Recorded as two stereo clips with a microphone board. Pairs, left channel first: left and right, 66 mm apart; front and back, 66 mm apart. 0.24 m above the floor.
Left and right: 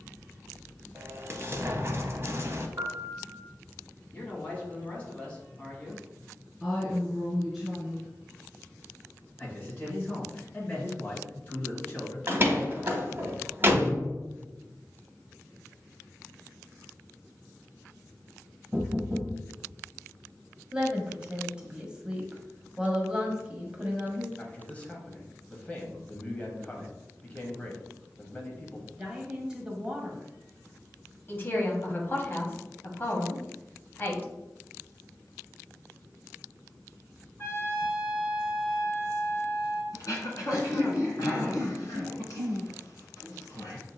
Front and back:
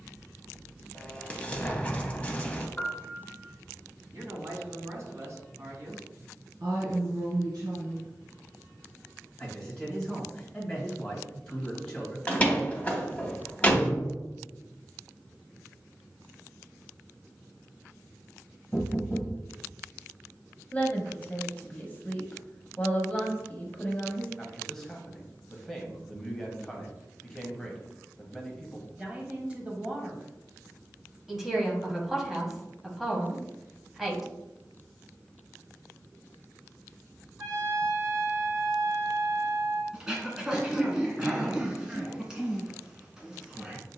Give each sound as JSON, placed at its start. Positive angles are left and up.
{"t": 0.9, "sound": "an explosion", "azimuth_deg": -60, "distance_m": 0.7}
{"t": 2.8, "sound": "a piano", "azimuth_deg": -65, "distance_m": 0.9}
{"t": 4.1, "sound": "a man speaking", "azimuth_deg": 155, "distance_m": 1.8}
{"t": 6.6, "sound": "a woman speaking", "azimuth_deg": 175, "distance_m": 2.5}
{"t": 9.4, "sound": "a man speaking", "azimuth_deg": 80, "distance_m": 1.7}
{"t": 12.3, "sound": "a door slam", "azimuth_deg": -60, "distance_m": 1.2}
{"t": 18.7, "sound": "knocking", "azimuth_deg": -50, "distance_m": 0.7}
{"t": 20.7, "sound": "a woman speaking", "azimuth_deg": -35, "distance_m": 1.1}
{"t": 24.4, "sound": "a man speaking", "azimuth_deg": 80, "distance_m": 1.0}
{"t": 28.9, "sound": "a woman speaking", "azimuth_deg": -145, "distance_m": 1.2}
{"t": 31.3, "sound": "a woman speaking", "azimuth_deg": 100, "distance_m": 1.1}
{"t": 37.4, "sound": "a trumpet", "azimuth_deg": 140, "distance_m": 1.6}
{"t": 39.9, "sound": "throat clearing", "azimuth_deg": 110, "distance_m": 2.0}